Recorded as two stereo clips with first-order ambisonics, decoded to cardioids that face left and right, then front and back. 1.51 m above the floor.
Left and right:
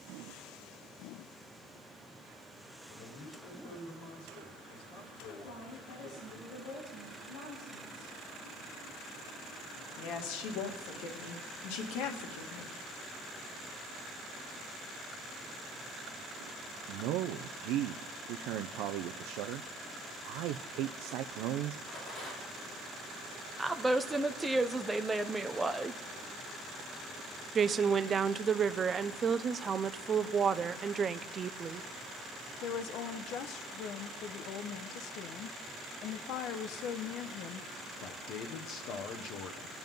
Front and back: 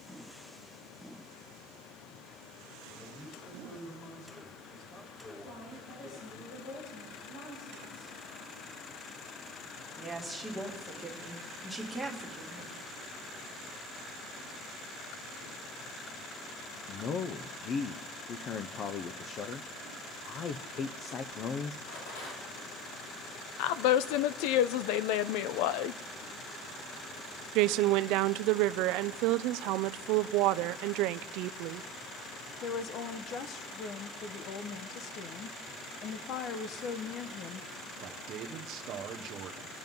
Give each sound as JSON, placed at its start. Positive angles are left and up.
{"t": 2.9, "sound": "a man speaking", "azimuth_deg": 55, "distance_m": 7.0}
{"t": 5.4, "sound": "a woman speaking", "azimuth_deg": 30, "distance_m": 6.5}
{"t": 10.0, "sound": "a woman speaking", "azimuth_deg": 90, "distance_m": 2.0}
{"t": 16.9, "sound": "a man speaking", "azimuth_deg": -60, "distance_m": 0.6}
{"t": 21.9, "sound": "a rattle", "azimuth_deg": 15, "distance_m": 4.0}
{"t": 23.6, "sound": "a woman speaking", "azimuth_deg": -5, "distance_m": 0.7}
{"t": 27.6, "sound": "a woman speaking", "azimuth_deg": -155, "distance_m": 0.5}
{"t": 32.6, "sound": "a woman speaking", "azimuth_deg": 50, "distance_m": 0.8}
{"t": 38.0, "sound": "a man speaking", "azimuth_deg": 130, "distance_m": 0.9}